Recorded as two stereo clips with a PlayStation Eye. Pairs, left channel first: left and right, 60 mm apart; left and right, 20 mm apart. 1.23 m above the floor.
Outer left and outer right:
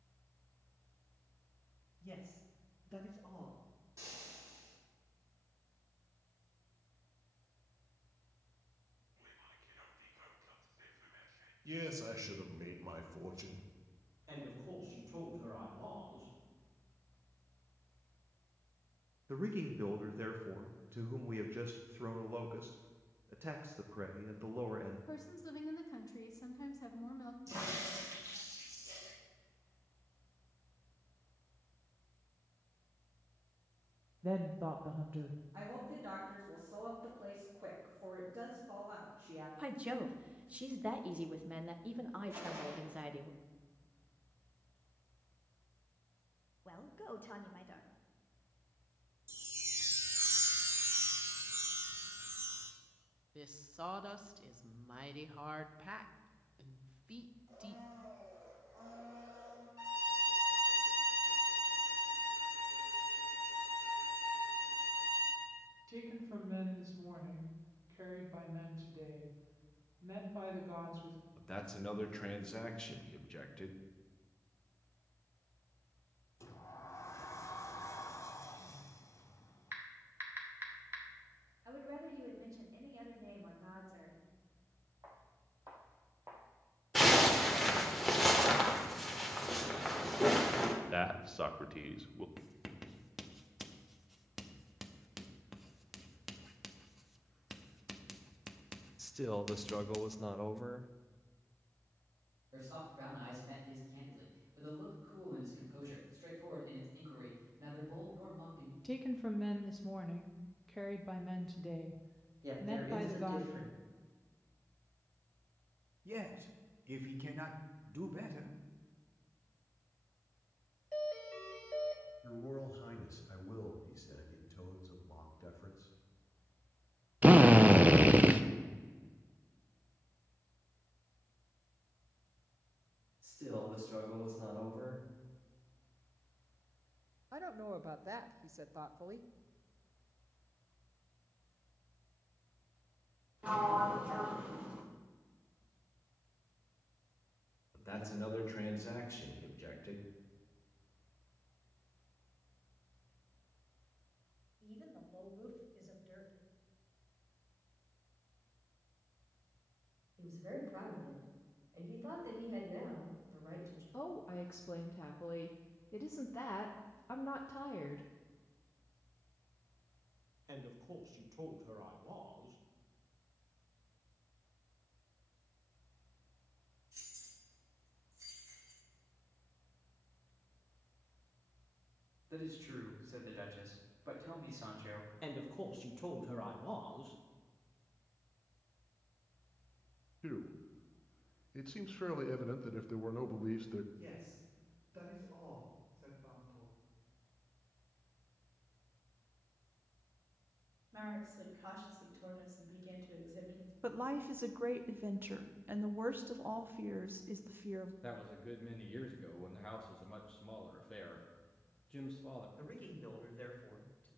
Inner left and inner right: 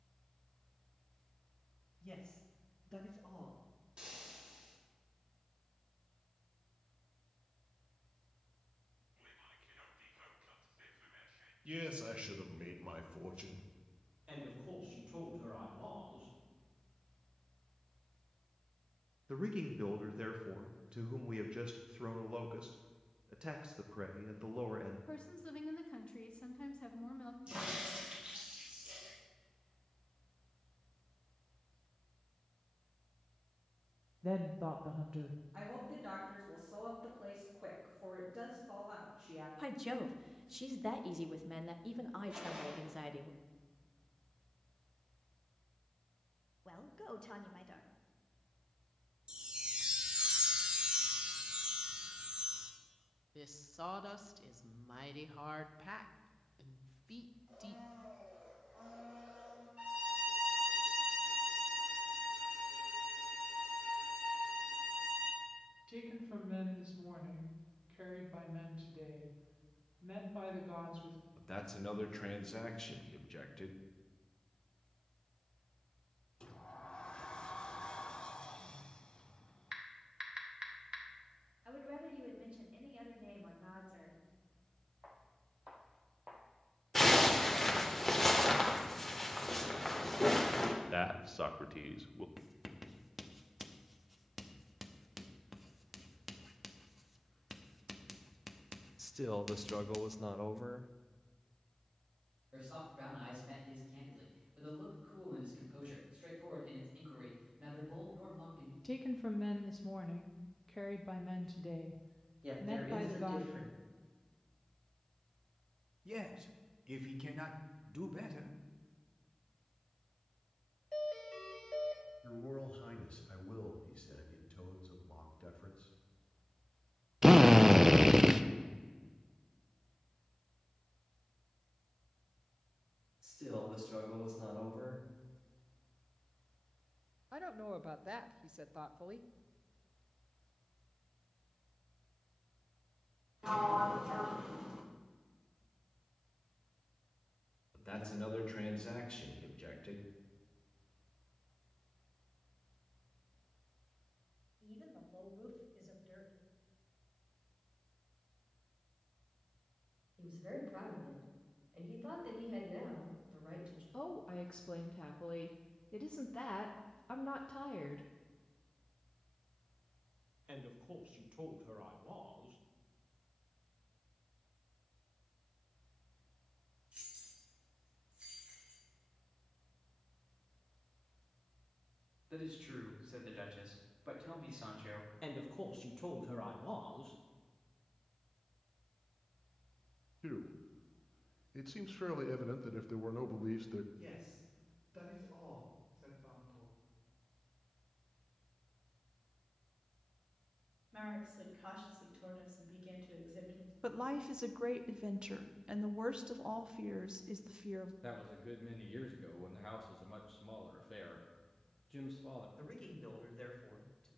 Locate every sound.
2.0 s a man speaking: 45° left (ahead or behind), 2 m; by 3.6 s 15° right (ahead or behind), 2 m
4.0 s frying: 60° right (ahead or behind), 3.5 m
9.2 s whispering: 65° right (ahead or behind), 1.6 m
11.7 s a man speaking: 65° right (ahead or behind), 1.4 m
14.3 s a man speaking: 75° right (ahead or behind), 5.5 m
19.3 s a man speaking: 40° right (ahead or behind), 0.9 m
25.1 s a woman speaking: 75° left (ahead or behind), 1.3 m
27.5 s a crack: 75° right (ahead or behind), 5 m
34.2 s a woman speaking: 40° right (ahead or behind), 0.8 m
35.5 s a woman speaking: 70° right (ahead or behind), 2.5 m
39.6 s a woman speaking: 20° right (ahead or behind), 1.0 m
42.3 s a gunshot: 50° right (ahead or behind), 3 m
46.6 s a woman speaking: 35° left (ahead or behind), 0.9 m
49.3 s a chime: 45° right (ahead or behind), 0.9 m
53.4 s a woman speaking: 15° right (ahead or behind), 0.7 m
57.5 s a blender: 80° right, 4.5 m
59.8 s a violin: 90° right, 5.5 m
65.9 s a woman speaking: 70° right (ahead or behind), 3 m
71.4 s a man speaking: 15° left (ahead or behind), 1.3 m
76.4 s a sliding door: 55° left (ahead or behind), 0.6 m
79.7 s typing on a keyboard: 40° right (ahead or behind), 1.9 m
81.7 s a woman speaking: 75° right (ahead or behind), 3 m
85.0 s footsteps: 60° right (ahead or behind), 2.5 m; by 86.4 s 50° right (ahead or behind), 1.9 m
87.0 s a zipper: centre (ahead or behind), 1.3 m
90.9 s a man speaking: 10° right (ahead or behind), 0.7 m
92.4 s writing: 5° right (ahead or behind), 0.7 m
99.0 s a man speaking: centre (ahead or behind), 0.6 m
102.5 s a man speaking: 85° right, 5.5 m
108.8 s a woman speaking: 5° left (ahead or behind), 0.7 m
112.4 s a woman speaking: 75° right (ahead or behind), 2.5 m
116.0 s a man speaking: 40° right (ahead or behind), 1.3 m
120.9 s a doorbell: 15° left (ahead or behind), 2.5 m
122.2 s a man speaking: 65° left (ahead or behind), 1.7 m
127.2 s a drill: 25° right (ahead or behind), 0.5 m
133.2 s a man speaking: 50° right (ahead or behind), 2.5 m
137.3 s a woman speaking: 55° right (ahead or behind), 0.5 m
143.4 s a sliding door: 25° right (ahead or behind), 1.4 m
147.7 s a man speaking: 50° left (ahead or behind), 2 m
154.6 s a woman speaking: 5° right (ahead or behind), 2 m
160.2 s a woman speaking: 60° right (ahead or behind), 4.5 m
163.9 s a woman speaking: 45° left (ahead or behind), 0.8 m
170.5 s a man speaking: 85° right, 1.5 m
176.9 s keys jangling: 75° right (ahead or behind), 5.5 m
182.3 s a man speaking: 55° right (ahead or behind), 3 m
185.2 s a man speaking: 10° left (ahead or behind), 1.1 m
190.2 s a man speaking: 15° left (ahead or behind), 1.0 m
193.9 s a man speaking: 45° right (ahead or behind), 3 m
200.9 s a woman speaking: 75° right (ahead or behind), 4 m
203.8 s a woman speaking: 35° right (ahead or behind), 0.8 m
208.0 s a man speaking: 15° left (ahead or behind), 1.1 m
212.6 s a man speaking: 30° left (ahead or behind), 2.5 m